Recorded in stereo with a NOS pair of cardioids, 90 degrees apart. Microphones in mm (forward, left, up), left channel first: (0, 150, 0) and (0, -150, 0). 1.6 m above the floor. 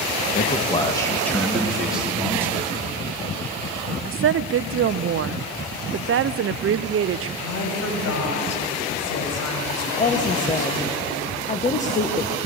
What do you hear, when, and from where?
0.3 s a man speaking: 25° left, 2 m; by 2.7 s 10° right, 4.5 m
4.0 s a woman speaking: 45° right, 0.7 m
7.4 s a woman speaking: 60° left, 7.5 m
10.0 s a woman speaking: 25° left, 1.6 m